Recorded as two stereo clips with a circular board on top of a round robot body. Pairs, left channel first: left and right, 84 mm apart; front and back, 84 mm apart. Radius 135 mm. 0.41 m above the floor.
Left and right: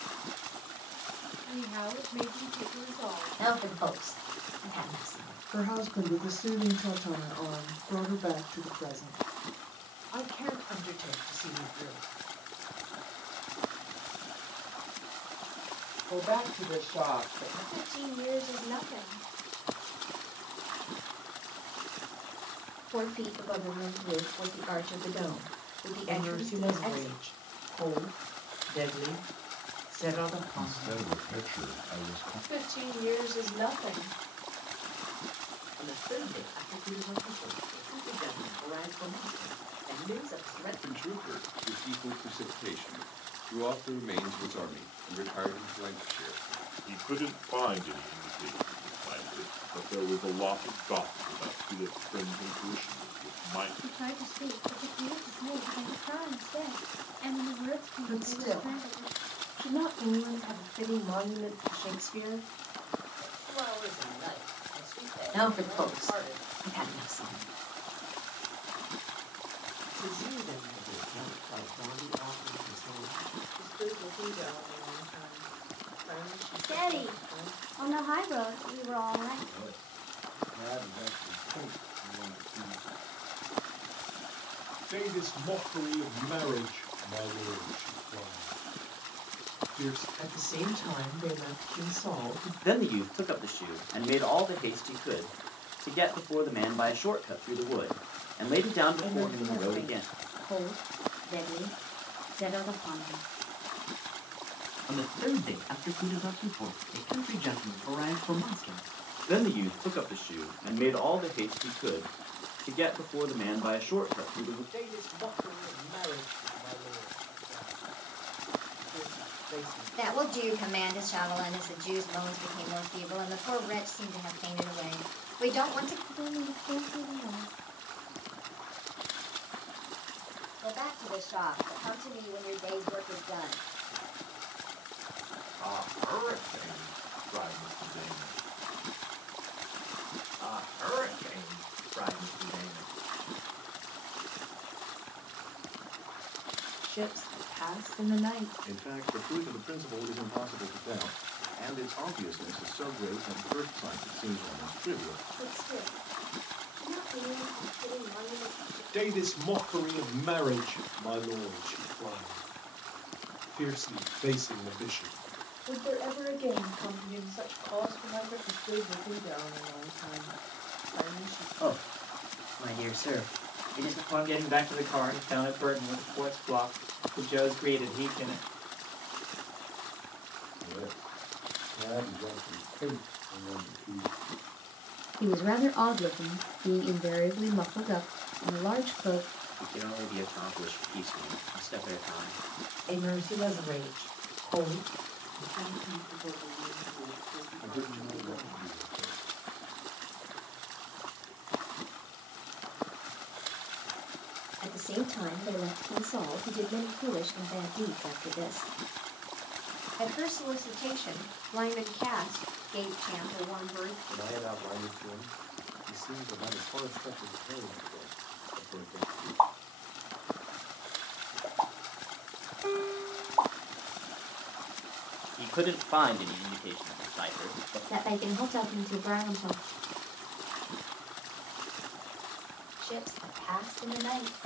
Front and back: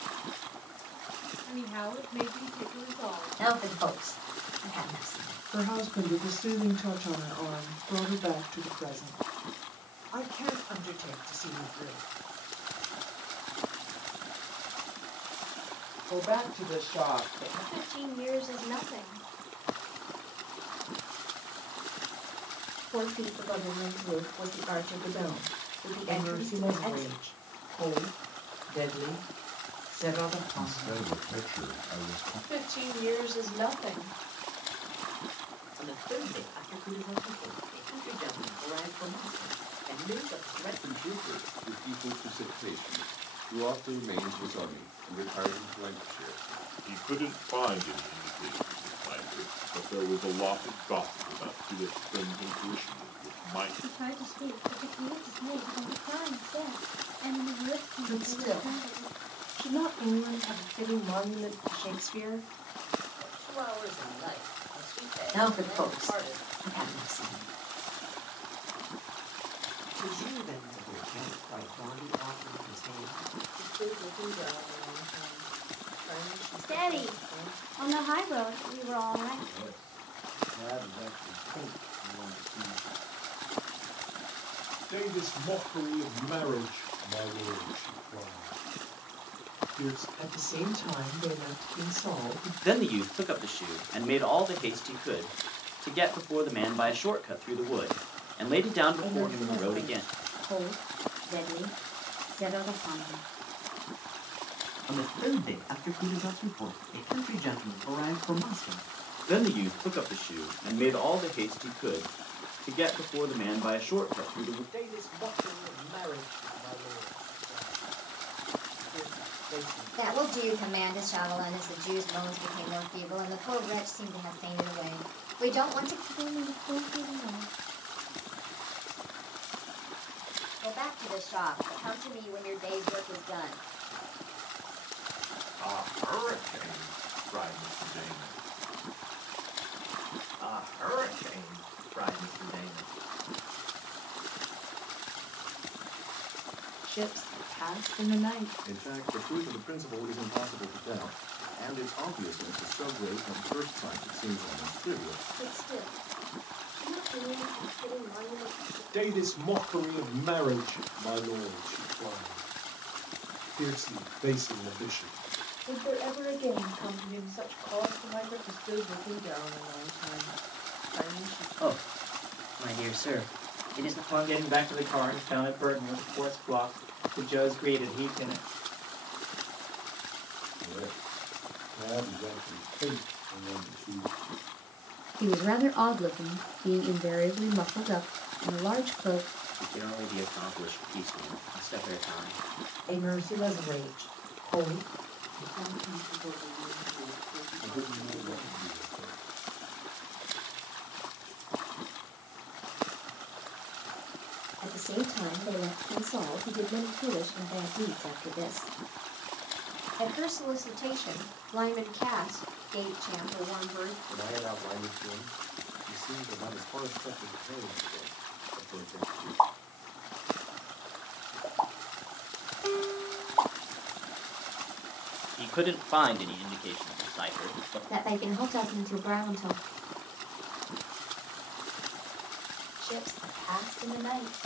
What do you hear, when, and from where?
1.5 s a woman speaking: 55° right, 1.0 m
3.4 s a woman speaking: 120° right, 1.6 m
5.5 s a woman speaking: 80° left, 1.5 m
10.1 s a woman speaking: 155° left, 1.6 m
16.1 s a woman speaking: 140° right, 1.6 m
17.7 s a woman speaking: 95° right, 1.1 m
22.9 s a woman speaking: 155° left, 1.5 m
26.1 s a woman speaking: 10° left, 1.3 m
30.6 s a man speaking: 30° left, 1.0 m
32.5 s a woman speaking: 125° right, 1.7 m
35.8 s a man speaking: 125° right, 1.4 m
40.8 s a man speaking: straight behind, 1.0 m
46.9 s a man speaking: 45° left, 0.9 m
53.8 s a woman speaking: 160° right, 1.1 m
58.0 s a woman speaking: 60° right, 1.4 m
63.2 s a man speaking: 130° right, 1.8 m
65.3 s a woman speaking: 170° right, 1.6 m
70.0 s a woman speaking: 90° right, 1.5 m
73.6 s a woman speaking: straight behind, 1.9 m
76.6 s a woman speaking: 110° right, 1.1 m
79.5 s a man speaking: 105° right, 1.2 m
84.9 s a man speaking: 25° right, 1.2 m
90.2 s a woman speaking: 170° right, 2.0 m
92.6 s a man speaking: 85° left, 0.9 m
99.0 s a woman speaking: 145° left, 0.9 m
104.9 s a man speaking: 30° left, 1.1 m
109.3 s a man speaking: 55° left, 1.5 m
114.7 s a man speaking: 140° left, 1.3 m
120.0 s a woman speaking: 170° left, 1.4 m
126.1 s a woman speaking: 140° left, 0.8 m
130.6 s a woman speaking: 90° right, 1.3 m
135.6 s a man speaking: 100° right, 1.2 m
140.4 s a man speaking: 130° right, 1.6 m
146.9 s a woman speaking: 50° right, 0.9 m
148.7 s a man speaking: 25° right, 0.8 m
155.4 s a woman speaking: 140° right, 1.7 m
158.9 s a man speaking: straight behind, 1.1 m
165.7 s a woman speaking: 20° right, 1.5 m
168.5 s a woman speaking: 70° left, 1.0 m
171.6 s a man speaking: 115° left, 0.9 m
174.1 s a man speaking: 150° right, 1.6 m
180.6 s a man speaking: 150° left, 1.2 m
185.2 s a woman speaking: 115° left, 0.8 m
189.6 s a man speaking: 25° left, 0.8 m
192.9 s a woman speaking: 5° right, 1.3 m
195.6 s a woman speaking: 165° right, 1.6 m
197.6 s a man speaking: 140° right, 1.2 m
204.6 s a woman speaking: 165° right, 1.0 m
210.0 s a woman speaking: 160° left, 1.4 m
214.1 s a man speaking: 110° right, 1.6 m
219.4 s a pop: 55° right, 0.9 m
222.6 s a piano: 35° right, 0.8 m
225.4 s a man speaking: 105° right, 0.7 m
227.9 s a woman speaking: 135° right, 1.4 m
232.8 s a woman speaking: 150° right, 1.9 m